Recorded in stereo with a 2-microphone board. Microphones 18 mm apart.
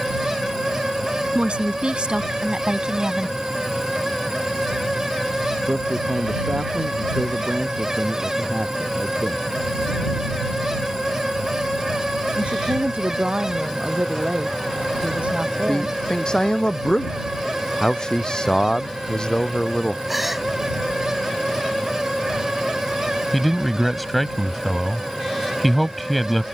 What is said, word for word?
Moisten with beef stock and let bake in the oven. First reclaim the sapling and fill the branch with them with the hatchet, like this. And she came into the drawing room a little late. She was not there. She thinks I am a brute. How she sobbed as though her little... He didn't regret striking the fellow. He hoped he had left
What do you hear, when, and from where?
1.4 s a woman speaking: 60° right (ahead or behind); by 3.4 s 45° right (ahead or behind)
5.7 s a man speaking: 85° right
12.4 s a woman speaking: 75° right (ahead or behind)
15.7 s a man speaking: 45° left (ahead or behind)
20.1 s a gasp: 5° right (ahead or behind)
23.3 s a man speaking: 5° left (ahead or behind)